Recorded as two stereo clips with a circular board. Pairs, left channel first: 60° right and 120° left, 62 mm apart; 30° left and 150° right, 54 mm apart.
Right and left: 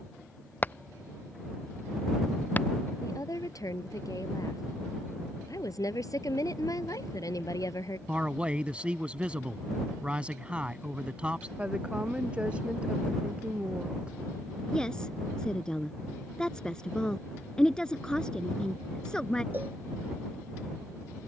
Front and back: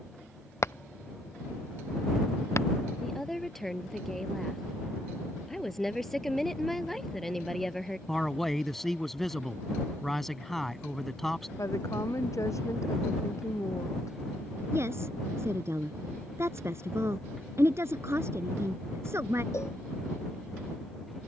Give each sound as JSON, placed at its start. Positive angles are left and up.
{"t": 0.6, "sound": "hammering", "azimuth_deg": 0}
{"t": 3.0, "sound": "a woman speaking", "azimuth_deg": -50}
{"t": 8.1, "sound": "a man speaking", "azimuth_deg": 105}
{"t": 11.6, "sound": "a woman speaking", "azimuth_deg": 45}
{"t": 14.7, "sound": "a woman speaking", "azimuth_deg": -135}
{"t": 19.5, "sound": "a cowbell", "azimuth_deg": 60}